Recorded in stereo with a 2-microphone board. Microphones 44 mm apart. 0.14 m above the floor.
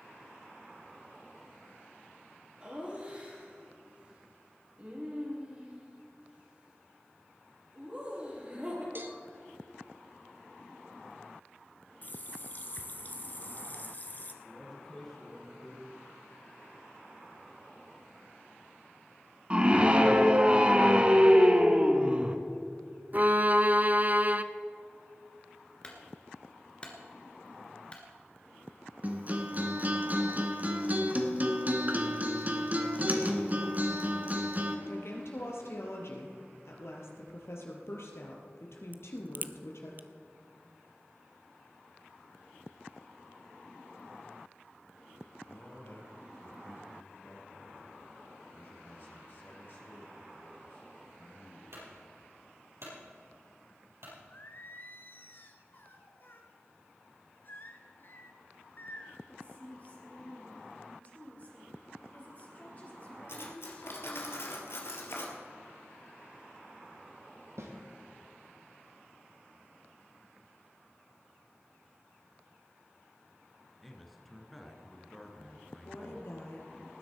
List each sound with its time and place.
2.6 s laughter: 30° right (ahead or behind), 3 m
8.9 s a cowbell: 50° right (ahead or behind), 1.2 m
12.0 s a running tap: 40° left (ahead or behind), 1.1 m
14.4 s a man speaking: 15° left (ahead or behind), 3 m
19.5 s a scream: 25° right (ahead or behind), 1.1 m
23.1 s a violin: 40° right (ahead or behind), 0.5 m
25.8 s a clunk: 20° left (ahead or behind), 2 m
29.0 s a guitar: 35° right (ahead or behind), 1.4 m
34.9 s a woman speaking: 70° left (ahead or behind), 3 m
38.9 s a crack: 45° right (ahead or behind), 0.6 m
45.5 s a man speaking: 55° left (ahead or behind), 3.5 m
51.7 s a clunk: 70° right (ahead or behind), 5 m
54.3 s singing: 50° left (ahead or behind), 1.6 m
59.3 s a woman speaking: 35° left (ahead or behind), 3 m
63.3 s cutlery clinking: 60° left (ahead or behind), 2 m
67.6 s a snare drum: 80° right, 2.5 m
73.8 s a man speaking: 5° left (ahead or behind), 1.7 m
75.8 s a woman speaking: 65° left (ahead or behind), 3.5 m